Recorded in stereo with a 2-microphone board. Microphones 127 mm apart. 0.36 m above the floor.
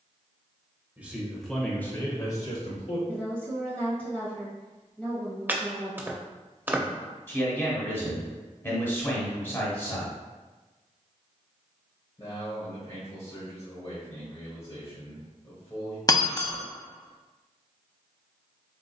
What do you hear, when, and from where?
1.0 s a man speaking: 15° right (ahead or behind), 1.2 m; by 3.0 s 45° left (ahead or behind), 1.2 m
3.1 s a woman speaking: 10° left (ahead or behind), 2.0 m
5.5 s chopping: 15° right (ahead or behind), 0.7 m
7.3 s a man speaking: 15° left (ahead or behind), 1.5 m
12.2 s a man speaking: 30° left (ahead or behind), 2.0 m
16.1 s breaking glass: 30° left (ahead or behind), 0.6 m